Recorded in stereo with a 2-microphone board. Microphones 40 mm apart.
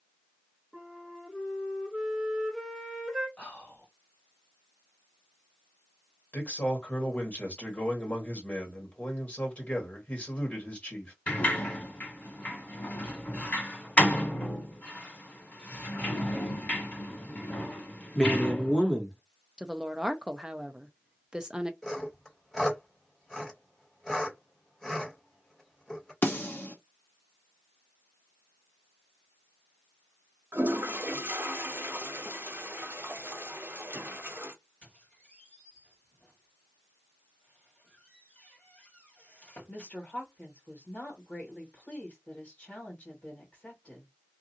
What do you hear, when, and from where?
0.7 s a flute: 5° left (ahead or behind), 1.3 m
3.4 s whispering: 40° left (ahead or behind), 1.7 m
6.3 s a man speaking: 40° left (ahead or behind), 1.7 m
11.3 s a sliding door: 35° left (ahead or behind), 1.2 m
18.1 s a man speaking: 20° left (ahead or behind), 1.3 m
19.6 s a woman speaking: 15° right (ahead or behind), 0.5 m
21.8 s sawing: 10° left (ahead or behind), 1.5 m
26.2 s a snare drum: 65° left (ahead or behind), 0.9 m
30.5 s a toilet flushing: 80° right, 0.6 m
34.8 s a squeak: 45° left (ahead or behind), 1.7 m
39.7 s a woman speaking: 35° left (ahead or behind), 1.7 m